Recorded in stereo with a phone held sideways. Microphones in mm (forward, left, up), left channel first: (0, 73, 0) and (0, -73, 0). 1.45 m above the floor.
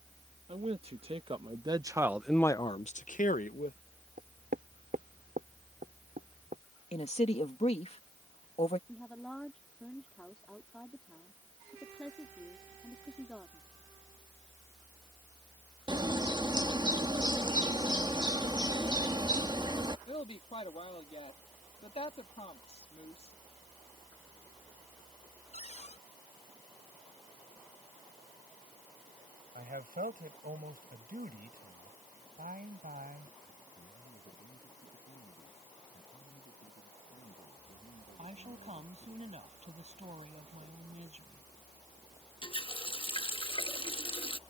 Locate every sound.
0.5 s a man speaking: 45° right (ahead or behind); by 3.8 s 70° left (ahead or behind)
4.2 s knocking: 85° right
6.9 s a woman speaking: 50° left (ahead or behind)
8.9 s a woman speaking: 5° left (ahead or behind)
15.9 s a bird: 30° right (ahead or behind)
20.1 s a woman speaking: 45° left (ahead or behind)
25.5 s a cupboard door: 50° left (ahead or behind)
29.6 s a man speaking: 85° right
32.4 s a woman speaking: 75° right (ahead or behind)
33.8 s a man speaking: 90° left
38.2 s a woman speaking: 50° right (ahead or behind)
42.4 s a running tap: 40° left (ahead or behind)